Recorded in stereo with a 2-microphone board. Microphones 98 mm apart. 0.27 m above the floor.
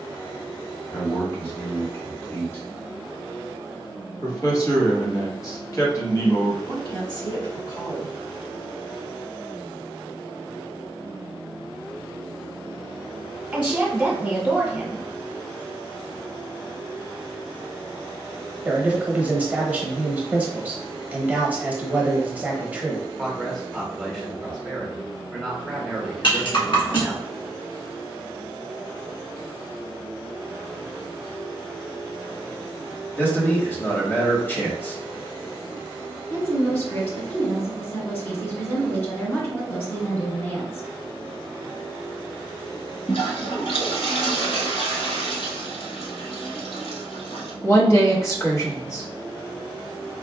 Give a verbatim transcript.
My work is nearly complete. Professor Aronnax, Captain Nemo... One can't see it from Kali. And she evidently adored him. There are difficulties in establishing Hume's principles, and doubts as to whether it is exactly true. Progress, population, prosperity are not primarily conditions of reality. Destiny is not a matter of chance. Hence, in most groups, the females of the several species resemble each other much more closely than do the males. One-day excursions.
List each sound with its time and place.
0.9 s a man speaking: 25° left (ahead or behind), 1.6 m
4.2 s a man speaking: 35° left (ahead or behind), 1.1 m
6.7 s a woman speaking: 45° left (ahead or behind), 1.9 m
13.5 s a woman speaking: 10° right (ahead or behind), 1.4 m
18.6 s a man speaking: 15° right (ahead or behind), 0.9 m
23.2 s a man speaking: 5° left (ahead or behind), 1.4 m
26.2 s a rattle: 60° left (ahead or behind), 1.5 m
33.2 s a man speaking: 20° left (ahead or behind), 1.1 m
36.3 s a woman speaking: 25° left (ahead or behind), 1.4 m
43.1 s a toilet flushing: 80° left, 0.9 m
47.6 s a woman speaking: 30° left (ahead or behind), 1.1 m